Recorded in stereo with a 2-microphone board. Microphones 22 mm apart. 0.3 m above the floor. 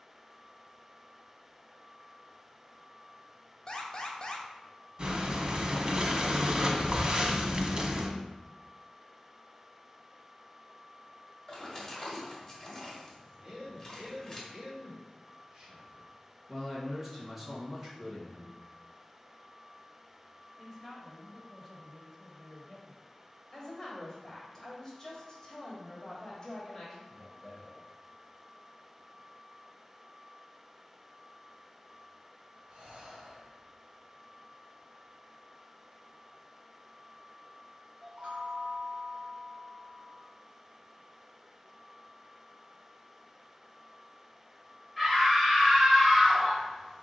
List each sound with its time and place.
3.7 s an alarm: 35° left (ahead or behind), 0.7 m
5.0 s breathing: 40° right (ahead or behind), 0.7 m
11.5 s a splash: 15° left (ahead or behind), 1.4 m
13.4 s a man speaking: 30° right (ahead or behind), 1.7 m
16.5 s a man speaking: 10° right (ahead or behind), 1.6 m
20.6 s a man speaking: 15° right (ahead or behind), 0.9 m
23.5 s a woman speaking: 25° left (ahead or behind), 1.4 m
27.1 s a man speaking: 30° right (ahead or behind), 1.0 m
32.7 s breathing: 35° right (ahead or behind), 1.9 m
38.0 s a chime: 50° right (ahead or behind), 1.4 m
45.0 s a scream: 5° right (ahead or behind), 1.3 m